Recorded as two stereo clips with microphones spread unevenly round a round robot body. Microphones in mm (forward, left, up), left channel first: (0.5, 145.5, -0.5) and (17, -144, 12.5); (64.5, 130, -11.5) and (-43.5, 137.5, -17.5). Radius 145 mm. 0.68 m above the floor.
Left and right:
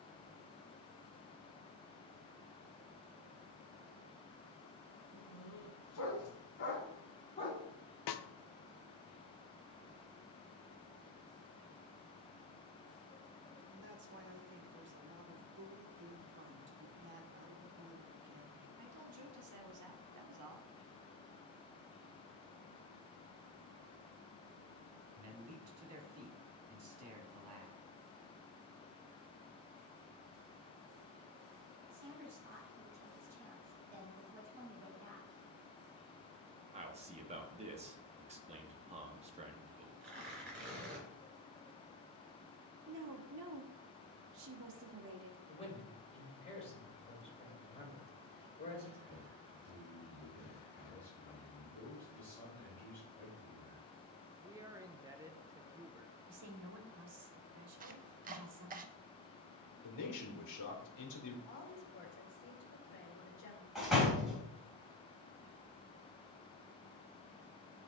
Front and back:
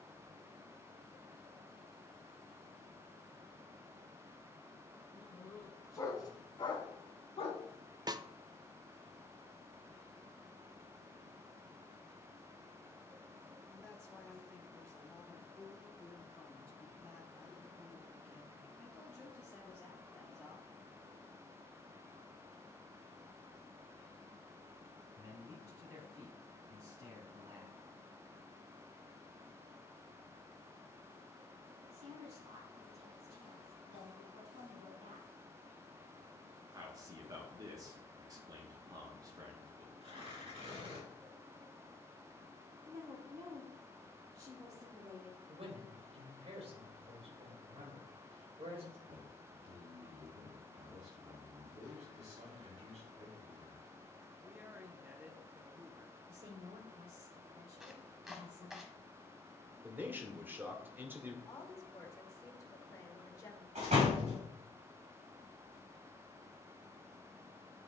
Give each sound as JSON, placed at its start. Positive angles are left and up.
{"t": 5.1, "sound": "a dog barking", "azimuth_deg": 75, "distance_m": 1.9}
{"t": 8.1, "sound": "a snare drum", "azimuth_deg": 115, "distance_m": 0.6}
{"t": 13.7, "sound": "a woman speaking", "azimuth_deg": -85, "distance_m": 1.3}
{"t": 18.8, "sound": "a woman speaking", "azimuth_deg": -85, "distance_m": 1.3}
{"t": 25.2, "sound": "a man speaking", "azimuth_deg": -120, "distance_m": 1.8}
{"t": 31.9, "sound": "a woman speaking", "azimuth_deg": -145, "distance_m": 4.5}
{"t": 36.7, "sound": "a man speaking", "azimuth_deg": -150, "distance_m": 1.0}
{"t": 40.0, "sound": "tearing paper", "azimuth_deg": -140, "distance_m": 3.5}
{"t": 42.9, "sound": "a woman speaking", "azimuth_deg": -125, "distance_m": 1.1}
{"t": 45.5, "sound": "a man speaking", "azimuth_deg": 165, "distance_m": 3.0}
{"t": 49.1, "sound": "a man speaking", "azimuth_deg": 175, "distance_m": 4.0}
{"t": 54.4, "sound": "a man speaking", "azimuth_deg": -155, "distance_m": 0.5}
{"t": 56.3, "sound": "a woman speaking", "azimuth_deg": -125, "distance_m": 1.5}
{"t": 57.8, "sound": "chopping", "azimuth_deg": -95, "distance_m": 0.5}
{"t": 59.8, "sound": "a man speaking", "azimuth_deg": 105, "distance_m": 1.9}
{"t": 61.5, "sound": "a woman speaking", "azimuth_deg": 60, "distance_m": 1.9}
{"t": 63.8, "sound": "a door slam", "azimuth_deg": -175, "distance_m": 3.0}